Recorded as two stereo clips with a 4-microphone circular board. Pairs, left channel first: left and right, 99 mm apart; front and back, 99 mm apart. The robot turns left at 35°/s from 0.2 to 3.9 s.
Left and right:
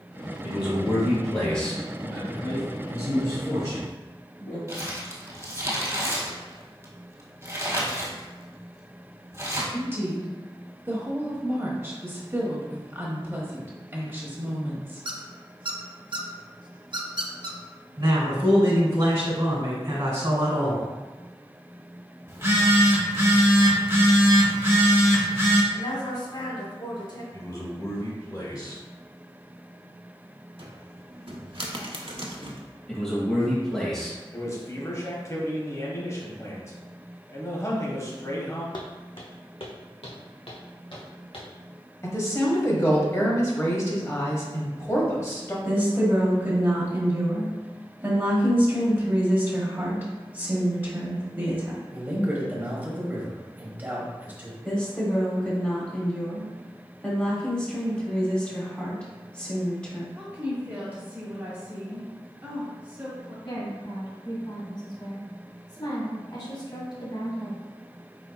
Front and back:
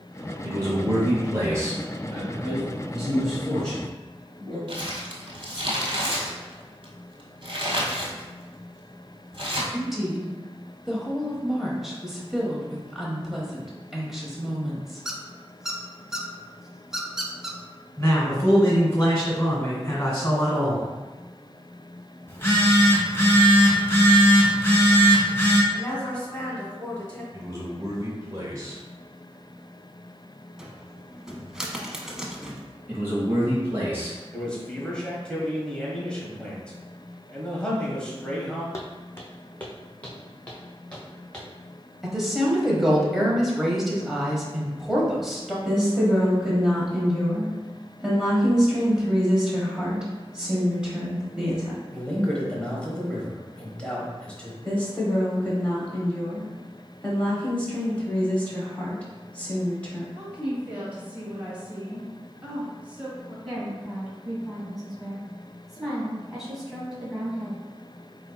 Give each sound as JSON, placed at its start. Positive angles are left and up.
{"t": 0.4, "sound": "a man speaking", "azimuth_deg": -160, "distance_m": 1.8}
{"t": 2.0, "sound": "a man speaking", "azimuth_deg": 135, "distance_m": 1.6}
{"t": 4.7, "sound": "crumpling", "azimuth_deg": -150, "distance_m": 1.4}
{"t": 9.7, "sound": "a woman speaking", "azimuth_deg": -100, "distance_m": 0.9}
{"t": 15.1, "sound": "a squeak", "azimuth_deg": -95, "distance_m": 0.5}
{"t": 18.0, "sound": "a man speaking", "azimuth_deg": -50, "distance_m": 1.4}
{"t": 22.3, "sound": "a phone buzzing", "azimuth_deg": -50, "distance_m": 0.9}
{"t": 25.7, "sound": "a woman speaking", "azimuth_deg": 65, "distance_m": 1.9}
{"t": 27.3, "sound": "a man speaking", "azimuth_deg": 130, "distance_m": 1.7}
{"t": 30.6, "sound": "a cupboard door", "azimuth_deg": -100, "distance_m": 0.7}
{"t": 32.9, "sound": "a man speaking", "azimuth_deg": 165, "distance_m": 1.1}
{"t": 34.3, "sound": "a man speaking", "azimuth_deg": 70, "distance_m": 1.1}
{"t": 38.7, "sound": "footsteps", "azimuth_deg": 60, "distance_m": 0.7}
{"t": 42.0, "sound": "a woman speaking", "azimuth_deg": 95, "distance_m": 1.0}
{"t": 45.6, "sound": "a woman speaking", "azimuth_deg": -115, "distance_m": 1.3}
{"t": 51.9, "sound": "a man speaking", "azimuth_deg": -60, "distance_m": 1.0}
{"t": 54.6, "sound": "a woman speaking", "azimuth_deg": 40, "distance_m": 1.0}
{"t": 60.1, "sound": "a woman speaking", "azimuth_deg": -125, "distance_m": 1.4}
{"t": 63.5, "sound": "a woman speaking", "azimuth_deg": 90, "distance_m": 2.0}